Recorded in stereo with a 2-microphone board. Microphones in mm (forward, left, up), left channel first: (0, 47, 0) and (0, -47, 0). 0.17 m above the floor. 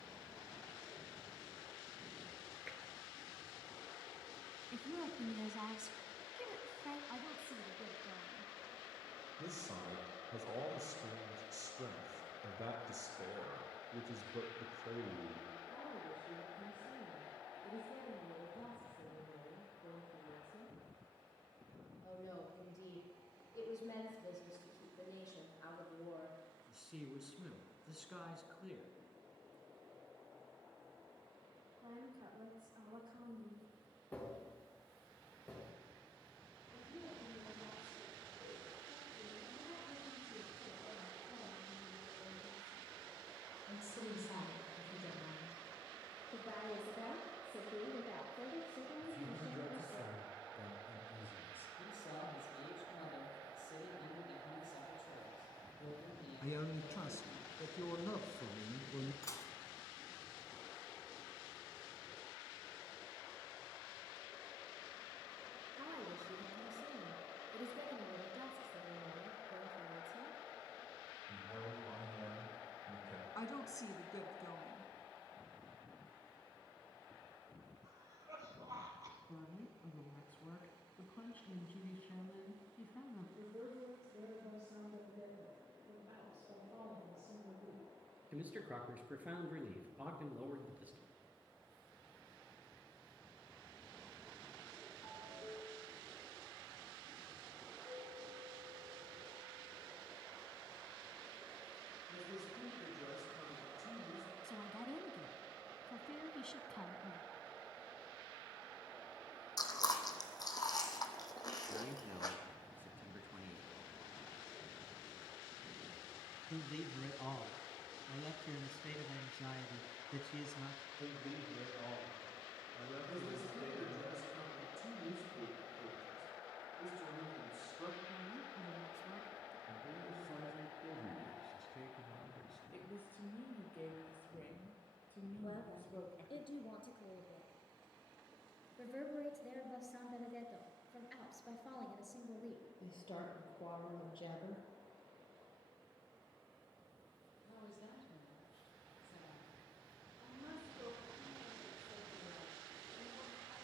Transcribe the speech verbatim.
If you open those eyes, give it Frank, I don't see the good going. This sonnet has all the strange strength of that despair, which is but the prelude. I wish you had come sooner. It is getting a little dusk in the morning, don't you, Wilson? Oh no, indeed. It was men's business to keep the nation out of war. The sea was smooth, the skies clear. Clam cutlets a la common. I'm so sad if you don't mind. Goodbye, Isabel. Sophie, without further signals, you can go to He saw his aged mother sitting under the honeysuckle trees. I only trust that your love for me will... I wish you had come sooner. It is getting a little dusk for the morning, don't you, Wilson? You held my hand. I don't see the good going. Right, a little wax-work. The punch in Judy Sherman, he found them. Reverberates there by sound of dead, the mouse while following a single beat. To Mister Crocker's profound relief, Ogden lowered the pistol. So I got in again, for fear he should come at me. Burning Hill, September twenty-eighth. Don't leave her at all. I left her in a state of anxiety that she is not. Don't leave her at all. I left her in a state of anxiety. Two newspaper pages. Mister Lincoln struck me in the next one. And then the sergeant overreach is taken on her state. It was to me you gave this ring. To me well, you spoke. I do want to clear a bit. Reverberates there above San Benedetto, from Alps by falling in a single leap. You start a quarrel and jabber. How is that? Said I. I must go.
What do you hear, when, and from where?
2.7 s tapping: 5° right (ahead or behind), 2.5 m
4.7 s a woman speaking: 10° right (ahead or behind), 1.3 m
7.1 s a woman speaking: 20° right (ahead or behind), 1.1 m
9.4 s a man speaking: 40° right (ahead or behind), 4 m
15.7 s a woman speaking: 65° left (ahead or behind), 3.5 m
22.0 s a woman speaking: 35° left (ahead or behind), 7 m
26.7 s a man speaking: 5° right (ahead or behind), 2.0 m
31.8 s a woman speaking: 50° right (ahead or behind), 6 m
34.1 s tapping: 15° left (ahead or behind), 3.5 m
36.7 s a woman speaking: 20° left (ahead or behind), 9 m
43.7 s a woman speaking: 30° left (ahead or behind), 6 m
46.3 s a woman speaking: 20° left (ahead or behind), 2.5 m
49.0 s a man speaking: 20° right (ahead or behind), 3.5 m
51.8 s a man speaking: 65° left (ahead or behind), 6.5 m
56.4 s a man speaking: 30° left (ahead or behind), 1.4 m
59.2 s dishes clattering: 35° left (ahead or behind), 1.1 m
65.8 s a woman speaking: 40° right (ahead or behind), 2.5 m
71.3 s a man speaking: 20° left (ahead or behind), 9 m
73.3 s a woman speaking: 40° left (ahead or behind), 1.6 m
77.8 s a cough: 40° right (ahead or behind), 4.5 m
79.3 s a woman speaking: 20° left (ahead or behind), 1.7 m
83.4 s a woman speaking: 30° right (ahead or behind), 5 m
88.3 s a man speaking: 15° right (ahead or behind), 3 m
95.0 s a ringtone: 35° left (ahead or behind), 1.3 m
97.8 s a clink: 40° left (ahead or behind), 9.5 m
102.1 s a man speaking: centre (ahead or behind), 9 m
104.4 s a woman speaking: 5° left (ahead or behind), 1.0 m
109.6 s chewing: 45° left (ahead or behind), 1.6 m
111.7 s a man speaking: 20° right (ahead or behind), 1.6 m
116.5 s a man speaking: 10° left (ahead or behind), 1.1 m
121.0 s a man speaking: 30° left (ahead or behind), 7 m
123.1 s a man speaking: centre (ahead or behind), 10 m
128.1 s a woman speaking: 30° left (ahead or behind), 1.8 m
129.7 s a man speaking: 5° left (ahead or behind), 3 m
132.7 s a woman speaking: 20° left (ahead or behind), 3.5 m
135.4 s a woman speaking: 65° left (ahead or behind), 2 m
138.8 s a woman speaking: centre (ahead or behind), 3 m
142.8 s a woman speaking: 60° left (ahead or behind), 3.5 m
147.4 s a woman speaking: 75° left (ahead or behind), 6.5 m
150.2 s a woman speaking: 30° right (ahead or behind), 5.5 m